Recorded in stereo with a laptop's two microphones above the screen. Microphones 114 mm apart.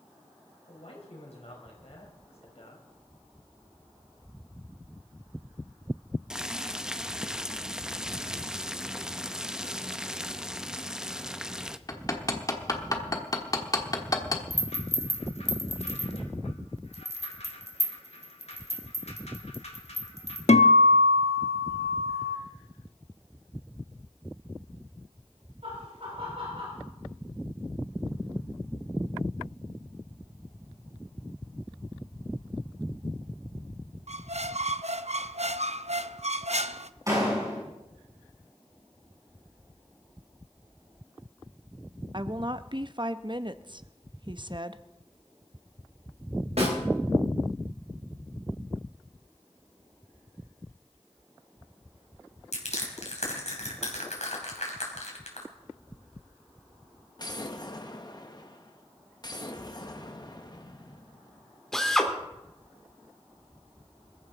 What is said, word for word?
Well, white humans are not like that, said Doc. I will not be five minutes, he said.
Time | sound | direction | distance
0.7 | a man speaking | 65° left (ahead or behind) | 4.5 m
6.3 | boiling | 5° right (ahead or behind) | 0.7 m
11.9 | hammering | 30° left (ahead or behind) | 1.1 m
14.5 | a rattle | 70° left (ahead or behind) | 2.5 m
20.5 | a guitar | 75° left (ahead or behind) | 0.8 m
25.6 | laughter | 60° right (ahead or behind) | 6 m
34.1 | a squeak | 75° right (ahead or behind) | 0.6 m
37.1 | a door slam | 30° right (ahead or behind) | 7.5 m
42.1 | a woman speaking | 45° right (ahead or behind) | 0.8 m
46.6 | a snare drum | 70° right (ahead or behind) | 4.5 m
52.5 | crushing | 90° left | 4 m
57.2 | an explosion | 40° left (ahead or behind) | 1.1 m
61.7 | a drill | 5° left (ahead or behind) | 3 m